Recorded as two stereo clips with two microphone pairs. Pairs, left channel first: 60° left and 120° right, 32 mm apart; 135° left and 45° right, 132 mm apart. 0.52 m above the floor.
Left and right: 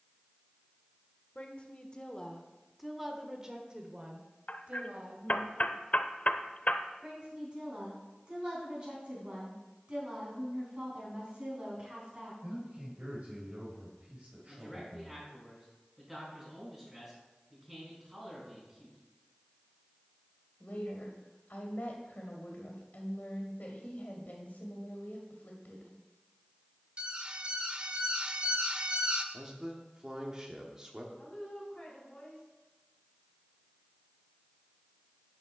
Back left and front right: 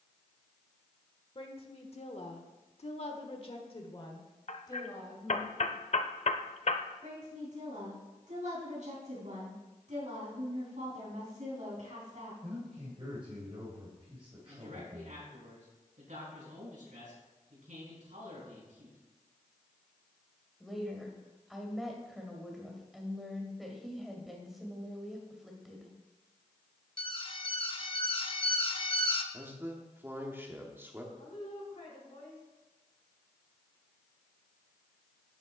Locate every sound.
1.4 s a woman speaking: 95° left, 1.4 m; by 5.5 s 160° right, 2 m
4.5 s hammering: 100° left, 0.6 m
7.0 s a woman speaking: 65° right, 3.5 m
12.4 s a man speaking: 90° right, 2.5 m
14.5 s a man speaking: 45° right, 4.5 m
20.6 s a woman speaking: 40° left, 2 m
27.0 s an alarm: straight behind, 0.8 m
29.3 s a man speaking: 90° right, 1.2 m
31.2 s a woman speaking: 120° left, 3.5 m